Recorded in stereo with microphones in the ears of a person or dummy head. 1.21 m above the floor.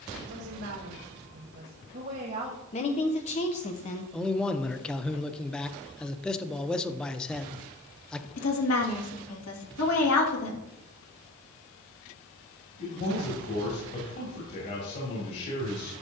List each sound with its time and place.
0.2 s a woman speaking: 90° right, 1.6 m; by 2.6 s 25° right (ahead or behind), 1.6 m
2.7 s a woman speaking: 35° left (ahead or behind), 1.0 m
4.1 s a man speaking: 5° left (ahead or behind), 0.6 m
8.4 s a woman speaking: 80° left, 2 m
12.8 s a man speaking: 60° left (ahead or behind), 3 m